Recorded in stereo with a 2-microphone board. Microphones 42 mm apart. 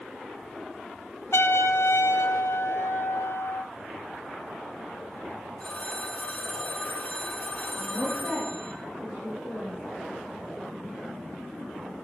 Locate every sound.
1.3 s a trumpet: 80° left, 0.9 m
5.6 s a phone ringing: 30° left (ahead or behind), 1.5 m
7.7 s a woman speaking: 45° right (ahead or behind), 9.5 m